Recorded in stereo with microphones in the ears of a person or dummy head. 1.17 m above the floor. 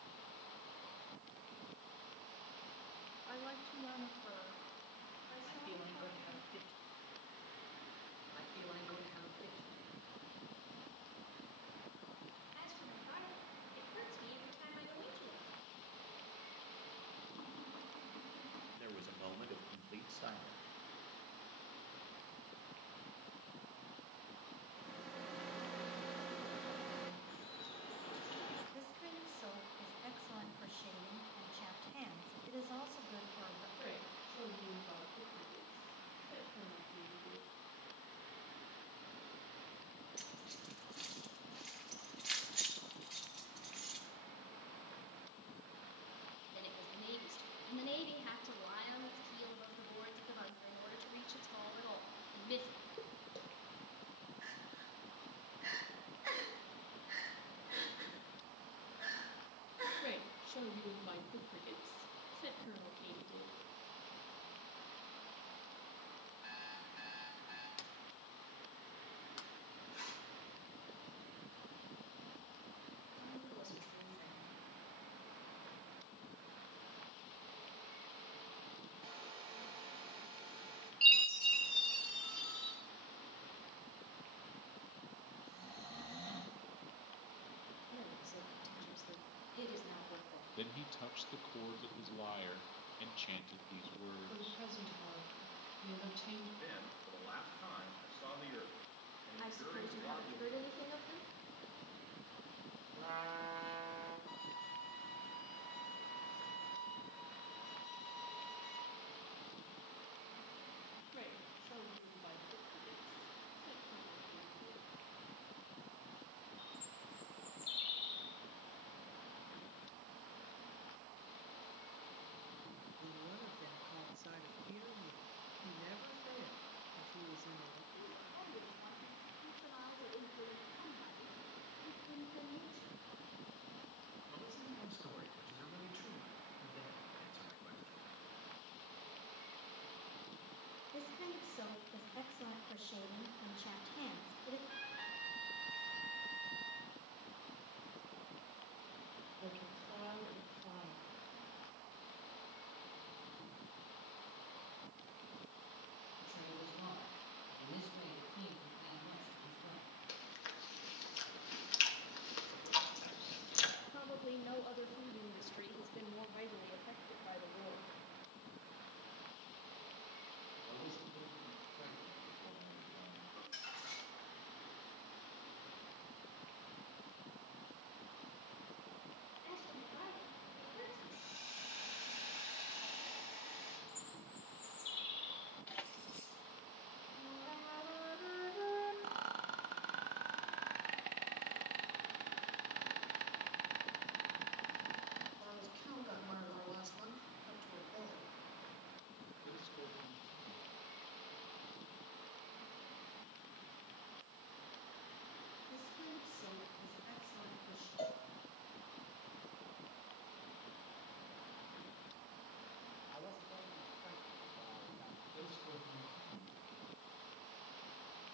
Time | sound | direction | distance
3.3 | a woman speaking | 5° right (ahead or behind) | 0.6 m
5.5 | a man speaking | 45° left (ahead or behind) | 2 m
8.3 | a man speaking | 5° left (ahead or behind) | 5 m
12.5 | a woman speaking | 80° left | 6.5 m
17.4 | tapping | 80° left | 5 m
18.8 | a man speaking | 45° right (ahead or behind) | 1.0 m
24.7 | a rattle | 5° left (ahead or behind) | 1.1 m
27.2 | dripping | 25° left (ahead or behind) | 1.6 m
28.7 | a woman speaking | 5° right (ahead or behind) | 1.7 m
33.8 | a woman speaking | 10° left (ahead or behind) | 6.5 m
40.2 | keys jangling | centre (ahead or behind) | 1.9 m
46.5 | a woman speaking | 60° left (ahead or behind) | 1.6 m
53.0 | footsteps | 25° left (ahead or behind) | 2.5 m
54.4 | crying | 15° right (ahead or behind) | 2.5 m
60.0 | a woman speaking | 40° left (ahead or behind) | 2 m
66.4 | an alarm clock | 25° left (ahead or behind) | 3.5 m
67.8 | a drawer | 60° left (ahead or behind) | 0.6 m
69.9 | a zipper | 45° left (ahead or behind) | 6.5 m
73.2 | a woman speaking | 55° left (ahead or behind) | 4 m
79.0 | a hair dryer | 25° right (ahead or behind) | 1.4 m
81.0 | a chime | 10° left (ahead or behind) | 1.0 m
85.4 | snoring | 30° left (ahead or behind) | 2 m
87.9 | a woman speaking | 55° left (ahead or behind) | 3 m
90.6 | a man speaking | 30° left (ahead or behind) | 0.7 m
94.3 | a woman speaking | 5° left (ahead or behind) | 6 m
96.6 | a man speaking | 5° left (ahead or behind) | 1.9 m
99.4 | a woman speaking | 15° left (ahead or behind) | 2.5 m
103.0 | a trumpet | 30° right (ahead or behind) | 1.5 m
104.3 | a violin | 50° left (ahead or behind) | 6 m
111.1 | a woman speaking | 45° left (ahead or behind) | 2.5 m
116.6 | a bird | 80° left | 2 m
123.0 | a woman speaking | 55° right (ahead or behind) | 1.0 m
127.9 | a woman speaking | 80° left | 1.1 m
134.3 | a man speaking | 20° left (ahead or behind) | 3.5 m
140.9 | a woman speaking | 30° left (ahead or behind) | 1.7 m
144.7 | a trumpet | 10° right (ahead or behind) | 3 m
149.4 | a woman speaking | 35° right (ahead or behind) | 6 m
156.2 | a man speaking | 80° left | 7 m
160.1 | chewing | 75° left (ahead or behind) | 1.3 m
163.9 | a woman speaking | 30° left (ahead or behind) | 1.5 m
170.7 | a man speaking | 45° left (ahead or behind) | 4.5 m
173.3 | crumpling | 75° left (ahead or behind) | 4.5 m
179.4 | a woman speaking | 45° left (ahead or behind) | 2 m
181.1 | a hiss | 40° left (ahead or behind) | 4.5 m
183.9 | a bird | 80° left | 4.5 m
185.7 | keys jangling | 10° left (ahead or behind) | 0.7 m
187.2 | a flute | 10° left (ahead or behind) | 1.4 m
189.0 | a rattle | 35° right (ahead or behind) | 0.5 m
195.4 | a woman speaking | 30° right (ahead or behind) | 5 m
199.4 | a man speaking | 55° left (ahead or behind) | 2 m
205.7 | a woman speaking | 80° left | 8 m
208.0 | a cowbell | 30° left (ahead or behind) | 2 m
213.1 | a man speaking | 25° left (ahead or behind) | 3.5 m
215.3 | a man speaking | 35° left (ahead or behind) | 7.5 m